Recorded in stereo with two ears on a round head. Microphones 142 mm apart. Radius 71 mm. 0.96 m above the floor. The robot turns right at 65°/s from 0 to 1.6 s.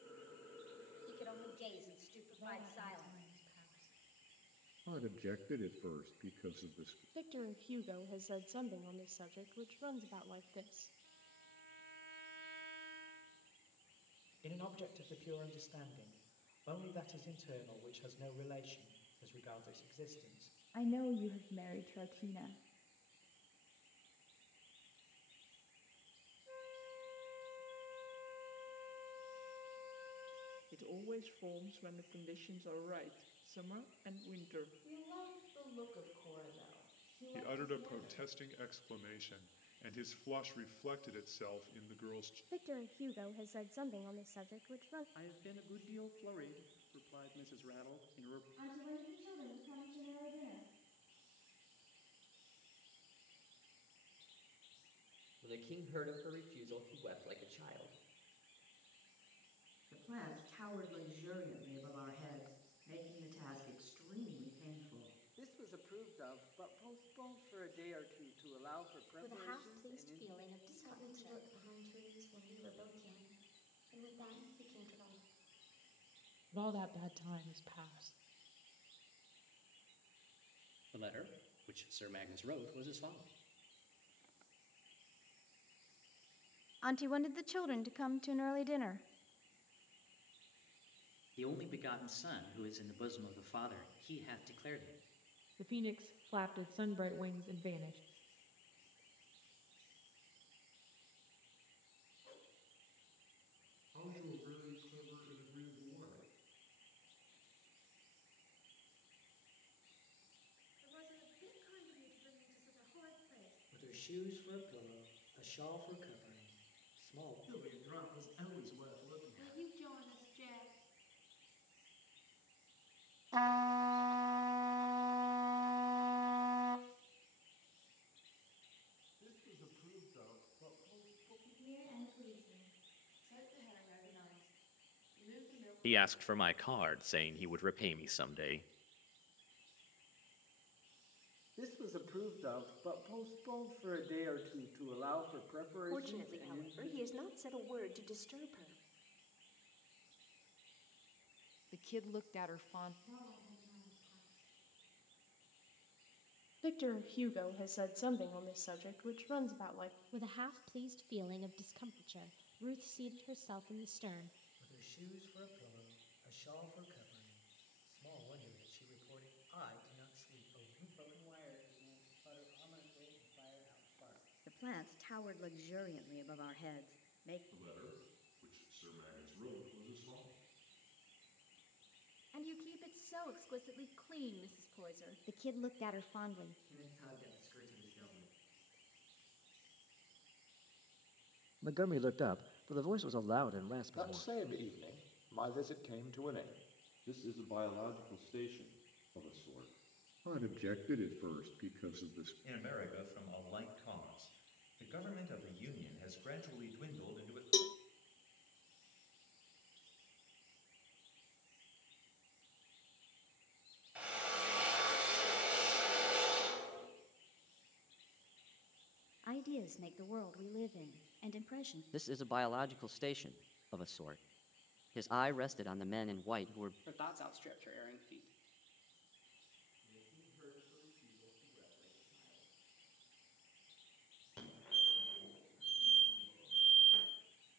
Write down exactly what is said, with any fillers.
He could only gaze in stupefied silence. Todd objected at first because of this. Victor Hugo has said something on this subject which runs about like this. In an object of the pure understanding, only that is internal which has no relation as regards its existence. I know you have married Tartina. It always forms when the conditions are right, summer and winter. He loved the look of Coronel. He, he uttered a protesting exclamation, and his flush reflected itself in the girl's... Ch- Victor Hugo has said something on this subject which runs... I have been a good deal flurried, replied Missus Rattle in her... Auntie, when do the children come to an early dinner? When the king heard of her refusal, he wept like a child. The plants towered luxuriantly above our heads, making the task extremely painful. This was approved of, but postponed for a day or two to allow for preparations. With a half-pleased and feeling of discomfiture. He got me to work behind trees when we were both young, and with them he came to life. But all that bad time is past. The letter, which Sir Magnus wrote, was as follows. Auntie wanted the children to come to an early dinner. The only begotten son, who is in the bosom of the Father, he hath declared it. The phoenix flapped its sun-bright wings and vanished. How's your very clever and agreeable wife? It wasn't a bit kind of you to bring me to such a horrid place. With her shoes for a pillow, a shawl for covering, small... Billy and Grant was always worth looking at. Will you join us, Jack? This was approved of, but postponed. Here and a policeman. Set the herring overnight. Remove the milk. He asked for my card, saying he would repay me someday. This was approved of, but postponed for a day or two to allow for preparations. Fortunately, however, he has not said a word to disturb her. The kid looked at her fondly. Victor Hugo has said something on this subject which runs about like... With a half-pleased feeling of discomfiture, Ruth seated herself in the stern. With her shoes for a pillow, a shawl for covering. Small wonder that she reported, I do not sleep over... Broken wires began to flutter ominously and fired out sparks. The plants towered luxuriantly above our heads, make... The letter, which Sir Magnus wrote, was as follows. And you keep it so exquisitely clean, Missus Poyser. The kid looked at her fondly. Kenneth tugged at the skirts of his doublet. Montgomery looked up, but the voice was a loud and rasping one. That same evening, my visit came to an end. This is a biological station of a sort. Todd objected at first because of this. In America, from a like cause, the government of the Union has gradually dwindled into a... Ideas make the world we live in, and impression. This is a biological station, of a sort. His eye rested on the men in white who were... Her thoughts outstripped her erring feet. When the king heard of her refusal, he wept like a child.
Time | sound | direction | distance
1.1 | a woman speaking | 100° left | 5 m
2.4 | a woman speaking | 40° right (ahead or behind) | 5 m
4.9 | a man speaking | 65° right (ahead or behind) | 0.8 m
7.2 | a woman speaking | 35° right (ahead or behind) | 0.9 m
11.0 | a violin | 75° right (ahead or behind) | 1.7 m
14.4 | a man speaking | 40° left (ahead or behind) | 4 m
20.7 | a woman speaking | 20° left (ahead or behind) | 1.3 m
26.5 | a flute | 10° right (ahead or behind) | 1.3 m
30.7 | a woman speaking | 50° right (ahead or behind) | 1.3 m
34.8 | a woman speaking | 30° left (ahead or behind) | 4.5 m
37.3 | a man speaking | 55° left (ahead or behind) | 1.4 m
42.5 | a woman speaking | 15° right (ahead or behind) | 0.6 m
45.1 | a man speaking | 80° left | 1.7 m
48.6 | a woman speaking | 35° right (ahead or behind) | 9.5 m
55.4 | a man speaking | 40° right (ahead or behind) | 3.5 m
59.9 | a woman speaking | 5° right (ahead or behind) | 9.5 m
65.4 | a man speaking | centre (ahead or behind) | 2 m
69.2 | a woman speaking | 20° left (ahead or behind) | 3.5 m
70.7 | a woman speaking | 25° right (ahead or behind) | 5.5 m
76.5 | a woman speaking | 30° right (ahead or behind) | 1.2 m
80.9 | a man speaking | 50° right (ahead or behind) | 1.8 m
86.8 | a woman speaking | 5° left (ahead or behind) | 0.7 m
91.4 | a man speaking | 70° left (ahead or behind) | 3 m
95.6 | a woman speaking | 30° right (ahead or behind) | 1.0 m
102.2 | a whoosh | 50° left (ahead or behind) | 4 m
103.9 | a man speaking | 45° right (ahead or behind) | 9 m
110.8 | a woman speaking | 90° left | 10 m
113.7 | a man speaking | 55° left (ahead or behind) | 3.5 m
117.5 | a man speaking | 85° left | 8.5 m
119.4 | a woman speaking | 50° left (ahead or behind) | 7.5 m
123.3 | a trumpet | 25° right (ahead or behind) | 0.9 m
129.2 | a man speaking | 50° left (ahead or behind) | 5 m
131.4 | a woman speaking | 40° left (ahead or behind) | 10 m
133.2 | a woman speaking | 50° left (ahead or behind) | 8 m
135.8 | a man speaking | 55° left (ahead or behind) | 0.5 m
141.6 | a man speaking | 20° right (ahead or behind) | 2.5 m
145.9 | a woman speaking | centre (ahead or behind) | 2.5 m
151.7 | a woman speaking | 45° left (ahead or behind) | 0.7 m
153.0 | a woman speaking | 10° right (ahead or behind) | 9 m
156.6 | a woman speaking | 30° left (ahead or behind) | 1.8 m
160.1 | a woman speaking | 30° right (ahead or behind) | 0.7 m
164.6 | a man speaking | 70° left (ahead or behind) | 4 m
171.0 | a man speaking | centre (ahead or behind) | 4 m
174.5 | a woman speaking | 65° left (ahead or behind) | 1.2 m
177.5 | a man speaking | 30° right (ahead or behind) | 7.5 m
182.3 | a woman speaking | 10° left (ahead or behind) | 1.5 m
185.3 | a woman speaking | 40° left (ahead or behind) | 0.7 m
186.7 | a man speaking | 5° left (ahead or behind) | 9.5 m
191.6 | a man speaking | 25° right (ahead or behind) | 0.5 m
193.9 | a man speaking | 30° left (ahead or behind) | 2.5 m
197.1 | a man speaking | 50° left (ahead or behind) | 2.5 m
200.2 | a man speaking | 75° right (ahead or behind) | 1.2 m
202.4 | a man speaking | 60° left (ahead or behind) | 4.5 m
207.5 | a cowbell | 25° left (ahead or behind) | 0.8 m
213.9 | a drill | 10° right (ahead or behind) | 4 m
219.2 | a woman speaking | 50° left (ahead or behind) | 1.2 m
221.9 | a man speaking | 5° left (ahead or behind) | 0.5 m
226.9 | a man speaking | 35° left (ahead or behind) | 2.5 m
229.8 | a man speaking | 10° right (ahead or behind) | 10 m
234.4 | a fire alarm | 5° left (ahead or behind) | 5.5 m